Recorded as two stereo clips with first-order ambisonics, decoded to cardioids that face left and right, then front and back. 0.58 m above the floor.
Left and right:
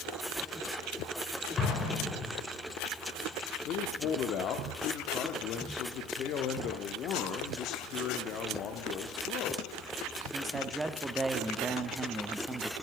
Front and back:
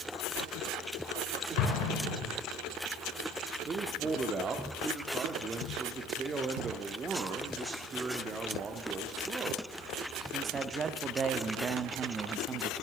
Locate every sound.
1.6 s an explosion: 25° left, 3.5 m
3.6 s a man speaking: 120° left, 1.1 m
10.3 s a man speaking: 160° right, 0.7 m